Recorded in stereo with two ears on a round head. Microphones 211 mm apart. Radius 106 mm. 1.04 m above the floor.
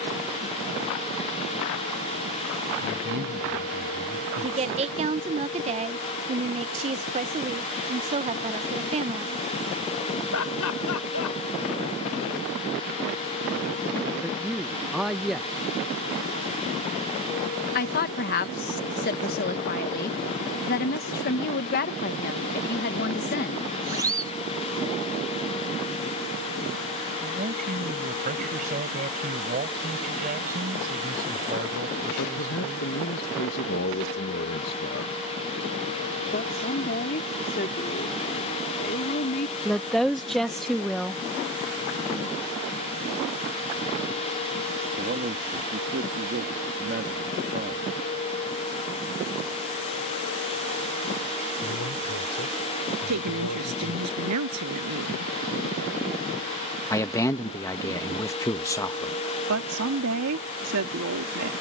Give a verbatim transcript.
You get eight gallons of milk a day, and you make cheese twice a week, and still have butter for the family. But you, ah yes. I thought perhaps, said Priscilla quietly, that a message from you would gratify him if you had one to send. Won't you refresh yourself after you walk, Mister Jackson, said Missus Bardwell. But perhaps the meanest place of all was the Northern Star. But some day, said Louis, they will meet. Let those jest who will. One instant he stood bewildered, maddened, surprised. Take an interest in his renouncing that meeting. I abandoned the idea and withdrew softly. But someday, said the old man,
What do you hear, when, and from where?
2.8 s a man speaking: 55° right (ahead or behind)
4.4 s a woman speaking: 25° right (ahead or behind)
10.3 s laughter: 75° left (ahead or behind)
14.2 s a man speaking: centre (ahead or behind)
17.8 s a woman speaking: 40° left (ahead or behind)
23.9 s a siren: 15° right (ahead or behind)
27.2 s a man speaking: 40° right (ahead or behind)
32.2 s a man speaking: 50° left (ahead or behind)
36.3 s a woman speaking: 40° left (ahead or behind)
39.6 s a woman speaking: centre (ahead or behind)
45.0 s a man speaking: 45° right (ahead or behind)
51.6 s a man speaking: 70° left (ahead or behind)
53.1 s a woman speaking: 85° right
56.9 s a man speaking: 15° left (ahead or behind)
59.5 s a woman speaking: 65° right (ahead or behind)